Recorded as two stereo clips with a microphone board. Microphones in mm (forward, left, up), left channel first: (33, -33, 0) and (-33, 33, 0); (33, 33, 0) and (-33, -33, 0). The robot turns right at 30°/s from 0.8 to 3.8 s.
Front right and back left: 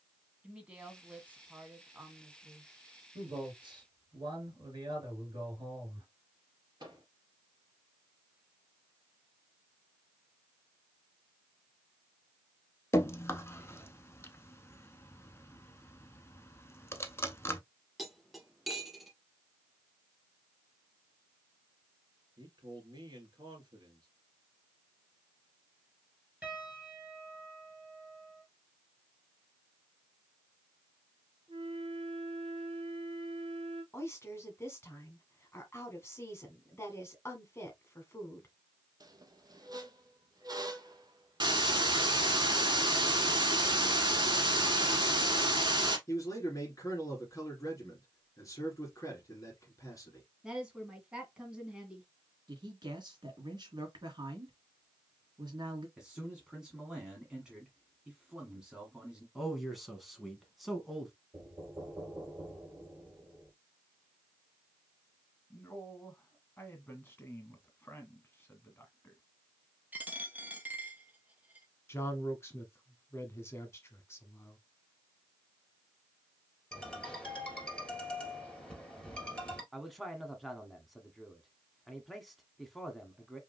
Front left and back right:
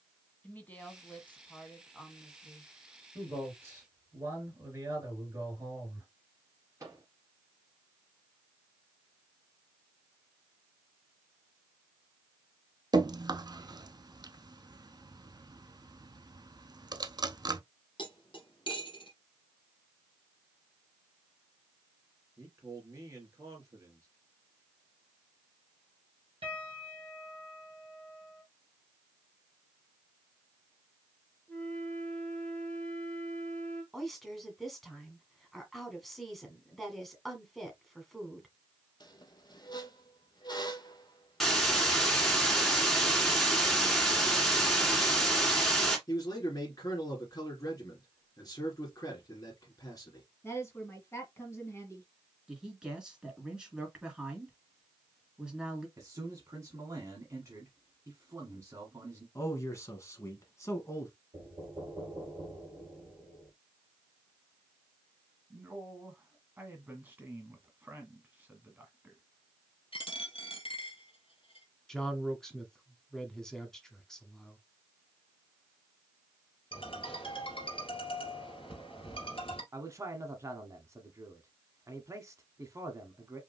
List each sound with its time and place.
0.4 s a woman speaking: 80° left, 1.4 m; by 2.7 s 135° left, 1.4 m
3.1 s a man speaking: 150° left, 3.5 m; by 6.1 s 170° left, 3.5 m
6.8 s a microwave: 170° left, 2 m
12.9 s dripping: 105° right, 0.6 m
18.0 s cutlery clinking: 45° left, 1.1 m
22.4 s a man speaking: 170° left, 2 m
26.4 s a piano: 155° right, 3 m
31.5 s a flute: 120° left, 1.5 m
33.9 s a woman speaking: 45° right, 1.4 m
39.0 s a squeak: 90° left, 0.8 m
41.4 s a hiss: 130° left, 1.6 m
46.1 s a man speaking: straight ahead, 1.8 m
50.4 s a woman speaking: 65° left, 1.8 m
52.5 s a woman speaking: 145° left, 2.5 m
56.0 s a man speaking: 150° right, 1.4 m
59.4 s a man speaking: 45° left, 1.2 m
61.3 s knocking: 160° right, 3 m
65.5 s a man speaking: 85° right, 1.7 m
69.9 s a dropped coin: 60° left, 1.0 m
71.9 s a man speaking: 35° right, 1.2 m
76.7 s a ringtone: 35° left, 2 m
79.7 s a man speaking: 135° right, 1.2 m